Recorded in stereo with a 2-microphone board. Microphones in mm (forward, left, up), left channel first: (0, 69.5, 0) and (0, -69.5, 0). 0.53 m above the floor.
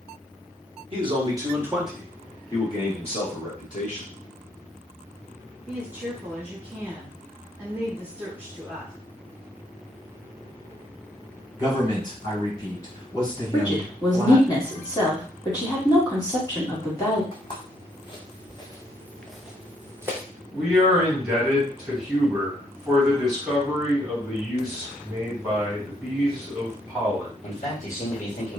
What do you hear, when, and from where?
0.9 s a man speaking: 40° right (ahead or behind), 0.9 m; by 4.1 s 60° left (ahead or behind), 1.5 m
5.7 s a woman speaking: 15° right (ahead or behind), 0.9 m
11.6 s a man speaking: 30° left (ahead or behind), 1.8 m
13.5 s a woman speaking: 25° left (ahead or behind), 1.4 m
17.3 s footsteps: 35° left (ahead or behind), 1.4 m; by 20.2 s 15° right (ahead or behind), 1.1 m
20.5 s a man speaking: 5° right (ahead or behind), 1.6 m
27.4 s a man speaking: 55° left (ahead or behind), 1.5 m